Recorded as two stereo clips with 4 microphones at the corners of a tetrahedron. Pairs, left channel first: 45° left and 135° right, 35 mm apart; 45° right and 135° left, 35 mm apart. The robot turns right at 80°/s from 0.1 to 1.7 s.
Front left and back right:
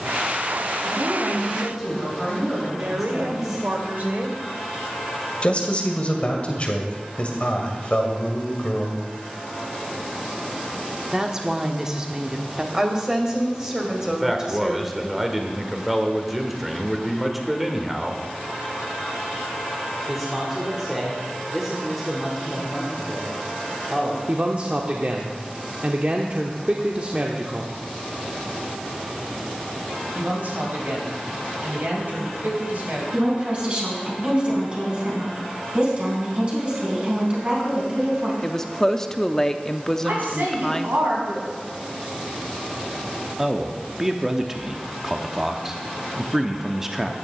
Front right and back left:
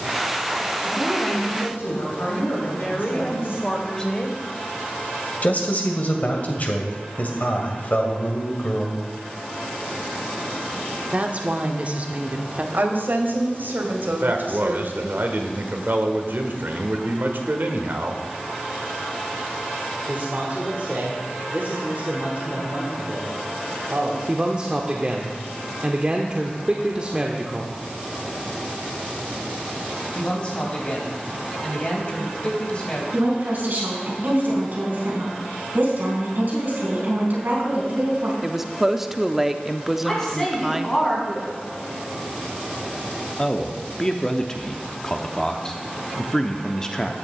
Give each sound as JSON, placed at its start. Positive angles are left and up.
{"t": 0.8, "sound": "a woman speaking", "azimuth_deg": -120, "distance_m": 6.5}
{"t": 2.7, "sound": "a woman speaking", "azimuth_deg": -115, "distance_m": 2.0}
{"t": 5.4, "sound": "a man speaking", "azimuth_deg": -5, "distance_m": 2.0}
{"t": 11.1, "sound": "a woman speaking", "azimuth_deg": 155, "distance_m": 1.3}
{"t": 12.7, "sound": "a woman speaking", "azimuth_deg": 155, "distance_m": 2.0}
{"t": 14.1, "sound": "a man speaking", "azimuth_deg": 140, "distance_m": 1.4}
{"t": 20.1, "sound": "a man speaking", "azimuth_deg": 145, "distance_m": 1.8}
{"t": 24.3, "sound": "a man speaking", "azimuth_deg": -175, "distance_m": 1.0}
{"t": 30.1, "sound": "a man speaking", "azimuth_deg": -105, "distance_m": 3.0}
{"t": 33.1, "sound": "a woman speaking", "azimuth_deg": 170, "distance_m": 4.5}
{"t": 38.4, "sound": "a woman speaking", "azimuth_deg": 75, "distance_m": 0.6}
{"t": 40.0, "sound": "a woman speaking", "azimuth_deg": -125, "distance_m": 4.5}
{"t": 43.4, "sound": "a man speaking", "azimuth_deg": -80, "distance_m": 0.9}